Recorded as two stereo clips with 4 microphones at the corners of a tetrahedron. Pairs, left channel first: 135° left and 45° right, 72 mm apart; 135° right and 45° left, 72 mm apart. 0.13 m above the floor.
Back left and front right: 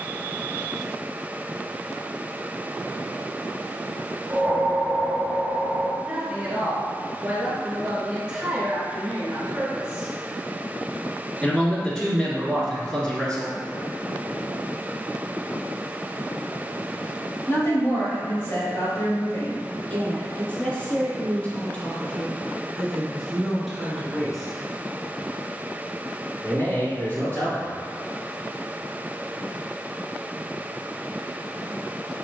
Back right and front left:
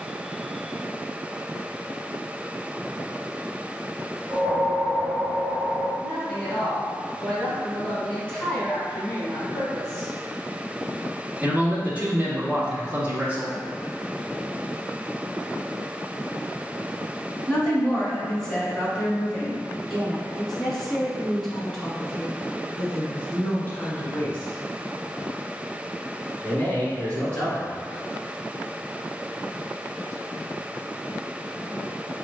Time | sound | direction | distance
4.3 | a whoosh | 15° right | 1.0 m
6.0 | a woman speaking | 80° right | 1.5 m
11.4 | a man speaking | 75° left | 1.1 m
17.5 | a woman speaking | 150° left | 1.6 m
19.9 | a woman speaking | 150° left | 1.1 m
22.8 | a woman speaking | 135° right | 1.3 m
26.4 | a man speaking | 170° left | 2.0 m